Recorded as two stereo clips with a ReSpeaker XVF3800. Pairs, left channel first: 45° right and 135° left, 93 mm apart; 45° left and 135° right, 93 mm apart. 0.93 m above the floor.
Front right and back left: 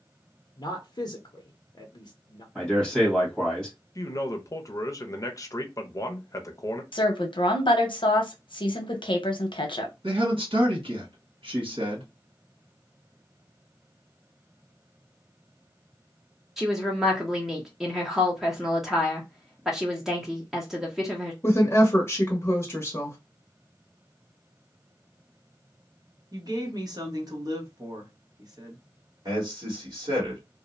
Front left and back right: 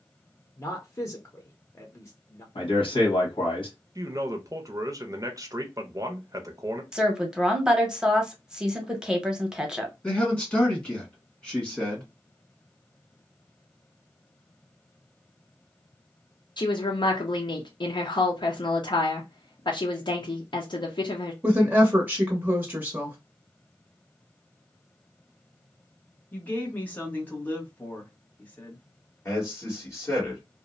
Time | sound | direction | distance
0.6 | a man speaking | 15° right | 0.6 m
2.5 | a man speaking | 50° left | 1.1 m
4.0 | a man speaking | 90° right | 0.5 m
6.9 | a woman speaking | 55° right | 0.8 m
10.0 | a man speaking | 120° left | 1.7 m
16.6 | a woman speaking | 50° left | 0.6 m
21.4 | a woman speaking | 85° right | 0.8 m
26.3 | a woman speaking | 110° left | 0.9 m
29.2 | a man speaking | 100° left | 1.5 m